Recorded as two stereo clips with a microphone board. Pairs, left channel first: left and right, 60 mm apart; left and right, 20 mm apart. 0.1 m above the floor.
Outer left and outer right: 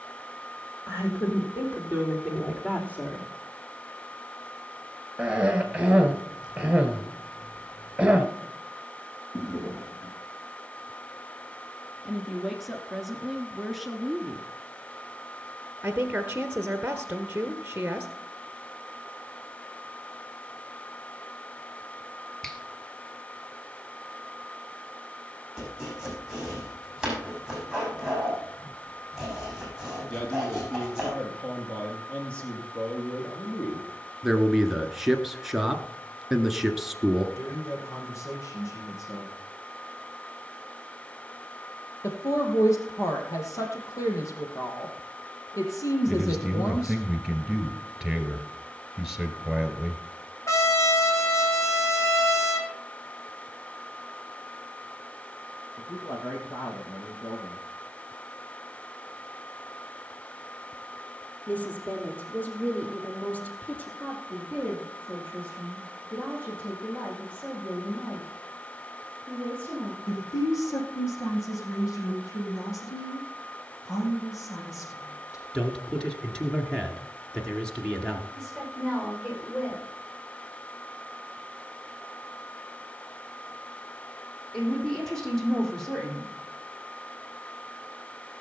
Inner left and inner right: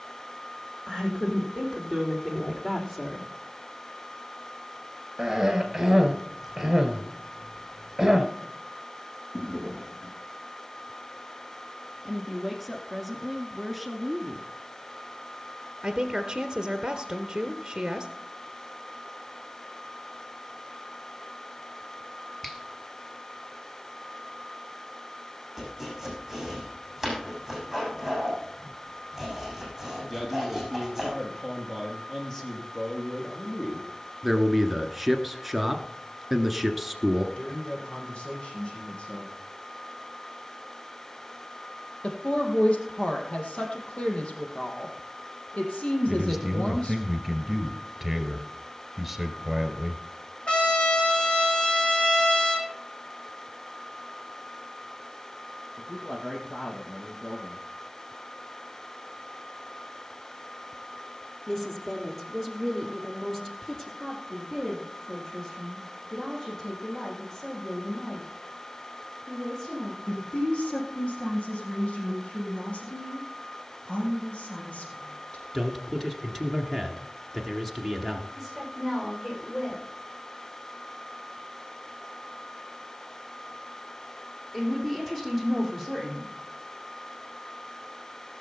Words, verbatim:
I couldn't think of doing a thing like that, sir. And if he wakes up presently, where shall we be? I think our chances are best, don't you? She asked. The idea of being fired upon by an unseen foe would unnerve me. There will be the ship's shop and the ship's school. During their conversation, she had said, "The four-voiced part has such a clearness withal. It seems as if It is the only thing we can do, Taylor," he said quietly. The people are very proud of their new building. Missus Bennet was really in a most pity-heartful bid, said Tristram, that I should take the life of so brave a knight. Yes, sir. If these circumstances raise your curiosity, I will be satisfied. Don't put it into her head that there is to be a doubt. I suspect now I'll get wet. It would be interesting to know for certain.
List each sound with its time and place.
0.9 s a woman speaking: 40° left (ahead or behind), 4 m; by 3.3 s 20° left (ahead or behind), 3.5 m
5.2 s a cough: 20° right (ahead or behind), 1.3 m
9.3 s a drawer: 40° left (ahead or behind), 2.5 m
12.1 s a woman speaking: centre (ahead or behind), 1.1 m
15.8 s a woman speaking: 25° right (ahead or behind), 1.2 m
22.4 s a finger snap: 5° left (ahead or behind), 1.4 m
25.6 s chopping: 5° right (ahead or behind), 5.5 m
30.1 s a man speaking: 20° left (ahead or behind), 3 m
34.2 s a man speaking: 5° right (ahead or behind), 1.1 m
37.4 s a man speaking: 60° left (ahead or behind), 5.5 m
42.0 s a woman speaking: 60° left (ahead or behind), 3 m
46.1 s a man speaking: 5° right (ahead or behind), 2.0 m
50.5 s a trumpet: 55° left (ahead or behind), 2 m
55.8 s a man speaking: 55° left (ahead or behind), 3.5 m
61.5 s a woman speaking: 20° left (ahead or behind), 3 m
64.0 s a woman speaking: 25° left (ahead or behind), 6.5 m
70.1 s a woman speaking: 70° left (ahead or behind), 5.5 m
75.5 s a man speaking: 10° left (ahead or behind), 1.9 m
78.3 s a woman speaking: 5° left (ahead or behind), 6.5 m
84.5 s a woman speaking: 10° left (ahead or behind), 4 m